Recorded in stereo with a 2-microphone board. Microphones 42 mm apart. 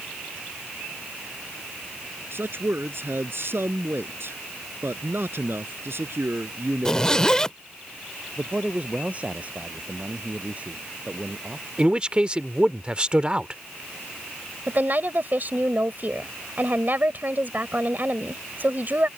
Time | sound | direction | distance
2.3 | a man speaking | 65° right (ahead or behind) | ?
6.8 | a zipper | 15° left (ahead or behind) | ?
8.4 | a man speaking | 35° right (ahead or behind) | ?
11.8 | a man speaking | 25° right (ahead or behind) | ?
14.7 | a woman speaking | 50° right (ahead or behind) | ?